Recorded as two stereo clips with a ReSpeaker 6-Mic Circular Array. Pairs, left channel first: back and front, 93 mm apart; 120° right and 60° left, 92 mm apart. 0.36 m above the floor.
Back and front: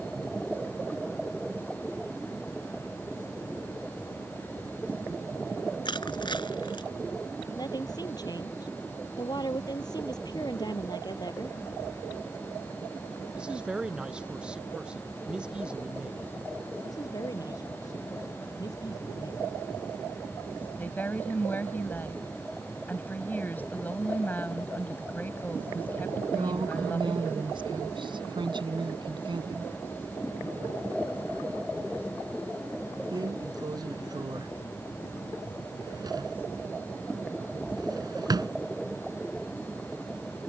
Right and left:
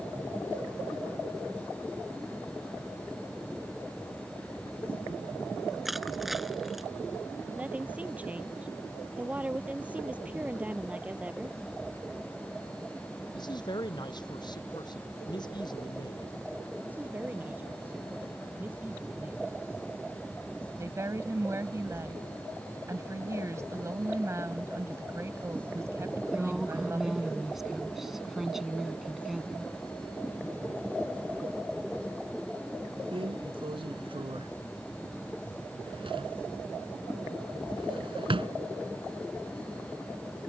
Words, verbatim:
Nothing seemed changed. The water within seemed as pure and diamond-like as ever. This is very nice for a sick person. It is easily made. This is very nice for a sick person. It is easily made. They buried him where he lay, and for years the lonely mound under the great oak was kept green by loving women's ghosts. Crunchy American family. Opening and closing the drawer.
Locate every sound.
5.8 s crushing: 145° left
7.6 s a woman speaking: 135° left
13.3 s a man speaking: 80° right
16.8 s a man speaking: 130° left
20.8 s a woman speaking: 115° left
26.3 s a woman speaking: 25° right
33.1 s a drawer: 40° left